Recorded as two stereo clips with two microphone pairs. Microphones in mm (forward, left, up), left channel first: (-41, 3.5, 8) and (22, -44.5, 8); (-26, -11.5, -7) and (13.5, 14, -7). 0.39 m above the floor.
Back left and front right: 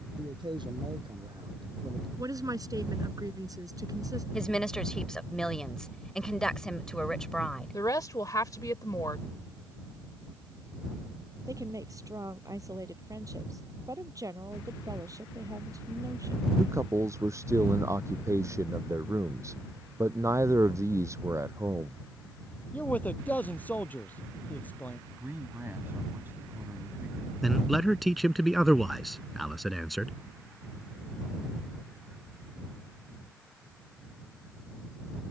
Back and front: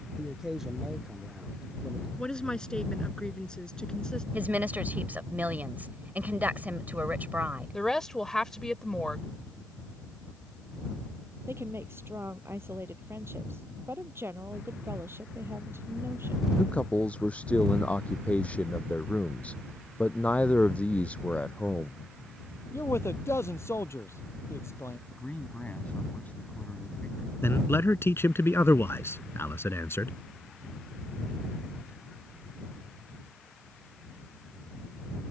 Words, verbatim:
The occasion may come round. What is my statement of grievances to consist? His ministers heaps up millions and conducts him to a rich bride. The rest will have to be at the morgue. They can make strong, isolated friendships, but of general good fellowship they haven't a notion. Two couples were still in occupation of their rooms, but neither of these were at home. You're with a dozen soldiers, he explained. The green branch on which the quartering figure... Then let her teach him to be otherwise, Alice had answered.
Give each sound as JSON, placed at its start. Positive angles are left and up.
{"t": 0.1, "sound": "a man speaking", "azimuth_deg": -50}
{"t": 2.2, "sound": "a woman speaking", "azimuth_deg": -75}
{"t": 4.3, "sound": "a woman speaking", "azimuth_deg": 65}
{"t": 7.7, "sound": "a woman speaking", "azimuth_deg": 140}
{"t": 11.5, "sound": "a woman speaking", "azimuth_deg": 5}
{"t": 16.6, "sound": "a man speaking", "azimuth_deg": -90}
{"t": 22.7, "sound": "a man speaking", "azimuth_deg": -145}
{"t": 25.1, "sound": "a man speaking", "azimuth_deg": -95}
{"t": 27.4, "sound": "a man speaking", "azimuth_deg": -125}